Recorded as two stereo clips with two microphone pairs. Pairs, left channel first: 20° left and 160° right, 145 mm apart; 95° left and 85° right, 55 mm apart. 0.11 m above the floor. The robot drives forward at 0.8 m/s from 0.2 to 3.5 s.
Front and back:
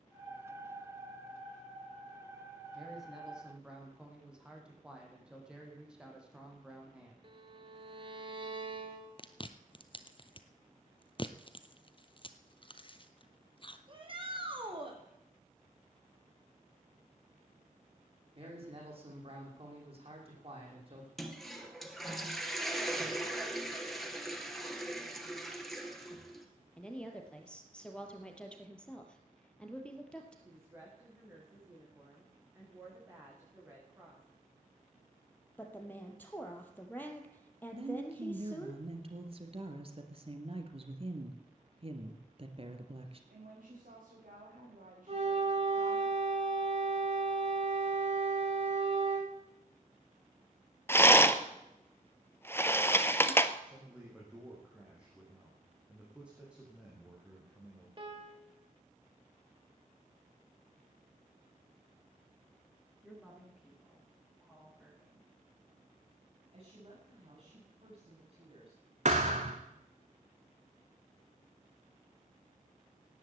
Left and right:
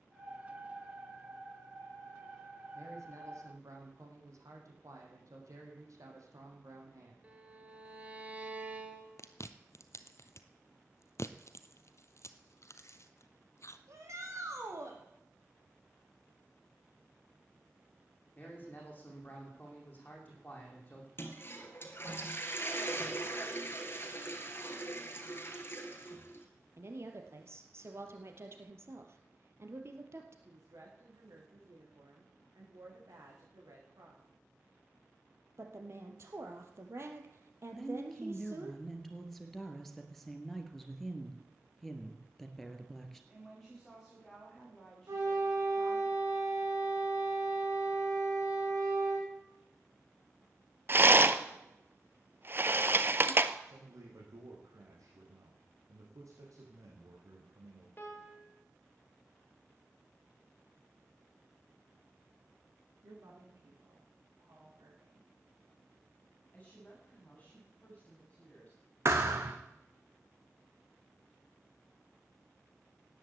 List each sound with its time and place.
2.7 s a man speaking: 70° right, 5 m; by 7.1 s 75° right, 5 m
7.2 s a violin: 135° right, 2 m
9.2 s chewing: 70° left, 0.9 m
13.9 s a shout: 110° right, 4 m
18.3 s a man speaking: 150° left, 6.5 m
21.2 s a toilet flushing: 105° left, 2 m
26.8 s a woman speaking: 65° right, 2.5 m
30.4 s a woman speaking: 90° right, 7 m
35.6 s a woman speaking: 55° right, 3 m
37.7 s a woman speaking: straight behind, 2.5 m
43.3 s a woman speaking: straight behind, 8.5 m
45.1 s a flute: 115° right, 5.5 m
50.9 s a rattle: 50° right, 0.8 m
53.7 s a man speaking: 80° right, 4.5 m
58.0 s a piano: 145° left, 4 m
63.0 s a woman speaking: 75° right, 8.5 m
66.5 s a woman speaking: 155° left, 10 m
69.0 s a thud: 125° right, 2 m